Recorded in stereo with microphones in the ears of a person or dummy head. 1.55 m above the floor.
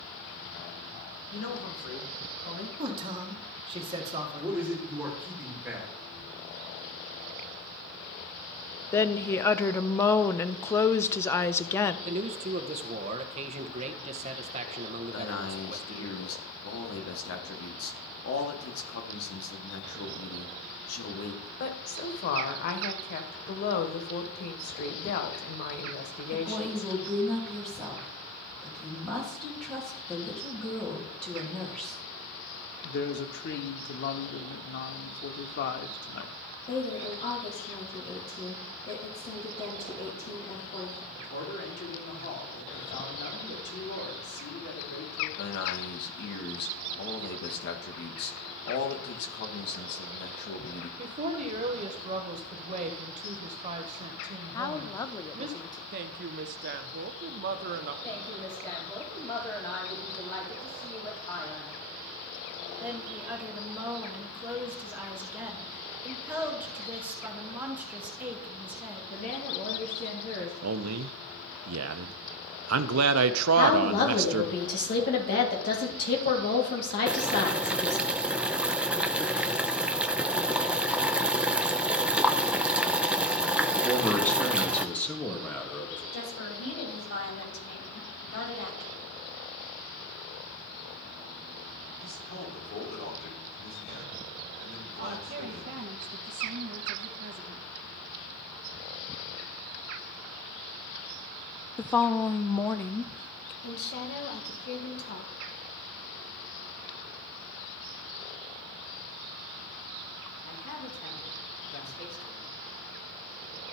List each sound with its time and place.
1.3 s a man speaking: 85° left, 2 m
2.8 s a man speaking: 20° right (ahead or behind), 1.7 m
4.4 s a man speaking: 5° right (ahead or behind), 2.5 m
8.9 s a woman speaking: 25° left (ahead or behind), 0.6 m
12.1 s a man speaking: 30° right (ahead or behind), 1.0 m
15.1 s a man speaking: 80° left, 1.4 m
21.6 s a woman speaking: 45° left (ahead or behind), 1.2 m
26.3 s a woman speaking: 15° left (ahead or behind), 2.5 m
32.8 s a woman speaking: 50° left (ahead or behind), 1.0 m
36.7 s a woman speaking: 45° left (ahead or behind), 3 m
41.1 s a man speaking: 70° left (ahead or behind), 4.5 m
45.4 s a man speaking: 70° left (ahead or behind), 1.4 m
51.0 s a woman speaking: 45° right (ahead or behind), 0.9 m
54.5 s a woman speaking: 10° left (ahead or behind), 0.6 m
55.9 s a woman speaking: 50° right (ahead or behind), 0.6 m
58.0 s a woman speaking: 35° left (ahead or behind), 2.5 m
62.8 s a woman speaking: 5° right (ahead or behind), 2.0 m
69.1 s a woman speaking: 55° left (ahead or behind), 1.7 m
70.6 s a man speaking: 85° right, 0.6 m
73.6 s a woman speaking: 65° left (ahead or behind), 2.5 m
77.1 s boiling: 5° left (ahead or behind), 0.6 m
83.8 s a man speaking: 20° left (ahead or behind), 1.7 m
86.1 s a woman speaking: 75° left (ahead or behind), 4 m
92.0 s a man speaking: 90° left, 5 m
95.0 s a woman speaking: 40° right (ahead or behind), 0.9 m
101.8 s a woman speaking: 20° left (ahead or behind), 0.6 m
103.6 s a woman speaking: 70° left (ahead or behind), 1.4 m
110.4 s a man speaking: 70° left (ahead or behind), 3.5 m